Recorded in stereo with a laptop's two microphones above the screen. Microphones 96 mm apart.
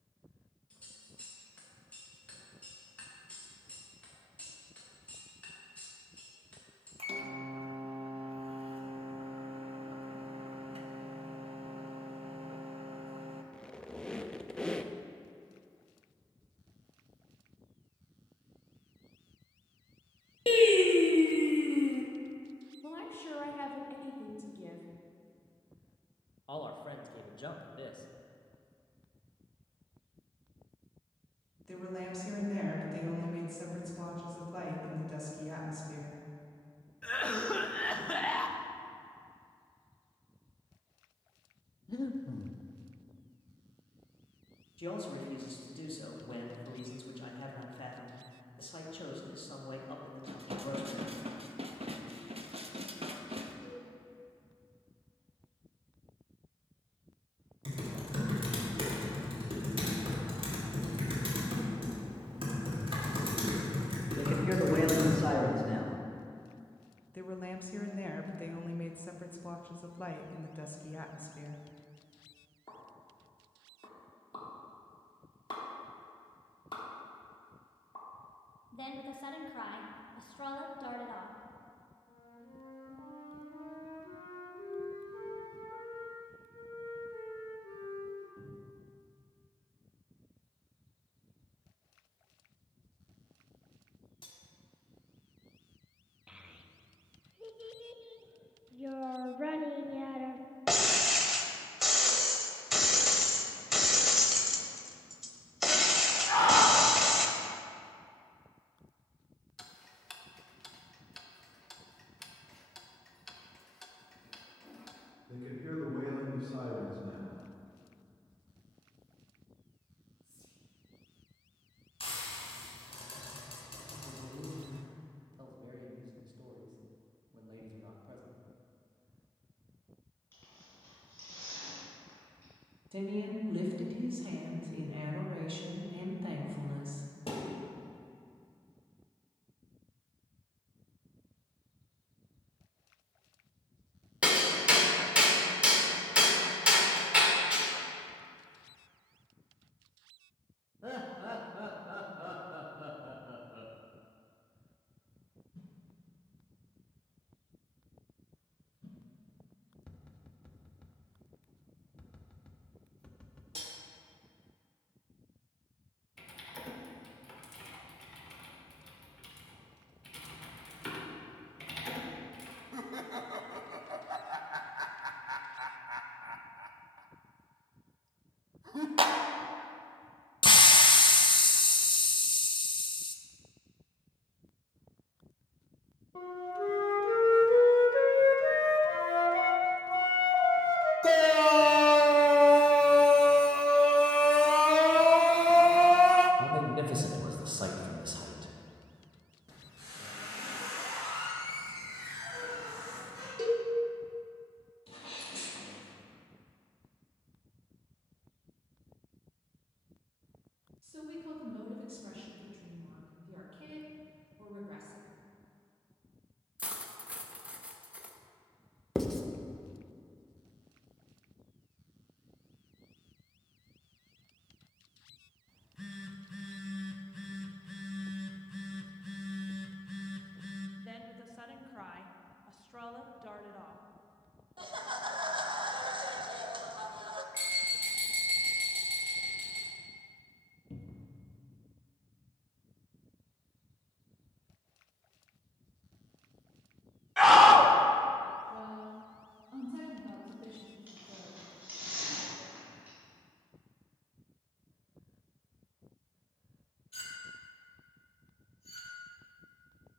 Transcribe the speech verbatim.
All our friends gave a jump at this. There were lamps here and there, but they only made separate splotches of light in the dusky atmosphere. She also refuses to do so when, for reasons which I have not fathomed, the site chosen is some way up in the top of the road. There were lamps here and there, but they only made separate splotches of light in the dusky atmosphere. Then, with a sudden cry, Estrella darted off. You're running out of... They could hear the wailing of sirens now. Tells very amusing stories when ladies are not present. Tinian lifted his hands in adoration and thankfulness. So we call the mode of expression of the dream arc the archaic or regressive. Then, with a sudden cry, Estrella darted off.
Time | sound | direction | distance
0.7 | scissors | 15° left (ahead or behind) | 1.6 m
7.0 | a microwave | 75° right (ahead or behind) | 0.7 m
13.5 | a squeak | 10° left (ahead or behind) | 0.5 m
20.5 | singing | 70° left (ahead or behind) | 0.9 m
22.8 | a woman speaking | 25° left (ahead or behind) | 1.4 m
26.5 | a man speaking | 50° left (ahead or behind) | 0.6 m
31.7 | a woman speaking | centre (ahead or behind) | 2 m
37.0 | a cough | 15° left (ahead or behind) | 0.8 m
41.9 | breathing | 40° left (ahead or behind) | 0.6 m
44.8 | a man speaking | 65° left (ahead or behind) | 1.2 m
50.2 | dishes clattering | 85° right | 0.6 m
53.6 | a cowbell | 10° left (ahead or behind) | 2 m
57.6 | typing on a keyboard | 60° right (ahead or behind) | 1.6 m
64.2 | a man speaking | 10° left (ahead or behind) | 1.9 m
67.1 | a woman speaking | 20° left (ahead or behind) | 0.7 m
72.7 | a pop | 50° left (ahead or behind) | 1.3 m
78.7 | a woman speaking | 55° left (ahead or behind) | 1.1 m
82.1 | a flute | 60° left (ahead or behind) | 2 m
88.4 | a cupboard door | 25° right (ahead or behind) | 2.5 m
94.2 | cutlery clinking | 55° left (ahead or behind) | 1.2 m
96.3 | a child speaking | 10° right (ahead or behind) | 0.8 m
100.7 | breaking glass | 5° right (ahead or behind) | 0.8 m
106.3 | a scream | 35° left (ahead or behind) | 0.9 m
109.6 | ticking | 5° left (ahead or behind) | 0.7 m
115.3 | a man speaking | 50° right (ahead or behind) | 3 m
120.2 | whispering | 45° left (ahead or behind) | 2 m
122.0 | frying | 70° left (ahead or behind) | 2.5 m
123.9 | a man speaking | 45° right (ahead or behind) | 1.7 m
130.3 | tearing paper | 20° left (ahead or behind) | 3 m
132.9 | a woman speaking | 65° right (ahead or behind) | 1.4 m
137.3 | a thud | 75° left (ahead or behind) | 2.5 m
144.2 | hammering | 10° right (ahead or behind) | 1.7 m
150.8 | laughter | 25° right (ahead or behind) | 1.2 m
155.6 | a whoosh | 40° left (ahead or behind) | 2 m
159.9 | tapping | 10° left (ahead or behind) | 0.9 m
163.6 | cutlery clinking | 80° right | 1.4 m
166.2 | typing on a keyboard | 5° left (ahead or behind) | 2 m
172.7 | laughter | 40° right (ahead or behind) | 0.8 m
179.0 | a clap | 65° right (ahead or behind) | 0.6 m
180.4 | a hiss | 55° left (ahead or behind) | 0.5 m
186.2 | a flute | 50° left (ahead or behind) | 1.3 m
191.0 | a shout | 10° left (ahead or behind) | 0.7 m
196.4 | a man speaking | 50° right (ahead or behind) | 1.0 m
199.5 | a squeak | 40° right (ahead or behind) | 2.5 m
203.4 | a cowbell | 45° right (ahead or behind) | 1.9 m
204.9 | a sneeze | 70° left (ahead or behind) | 2 m
210.8 | a woman speaking | 75° right (ahead or behind) | 1.5 m
216.6 | cutlery clinking | 15° right (ahead or behind) | 0.5 m
218.9 | writing | 5° left (ahead or behind) | 0.9 m
225.5 | a phone buzzing | 5° right (ahead or behind) | 1.0 m
230.8 | a woman speaking | 5° right (ahead or behind) | 1.0 m
234.6 | laughter | 55° right (ahead or behind) | 0.8 m
237.3 | tapping | 25° right (ahead or behind) | 2.5 m
240.7 | a cupboard door | 75° left (ahead or behind) | 0.8 m
247.2 | a scream | 5° right (ahead or behind) | 0.8 m
248.5 | a woman speaking | 55° right (ahead or behind) | 1.0 m
250.9 | tearing paper | 20° right (ahead or behind) | 2 m
256.9 | a clink | 75° left (ahead or behind) | 1.5 m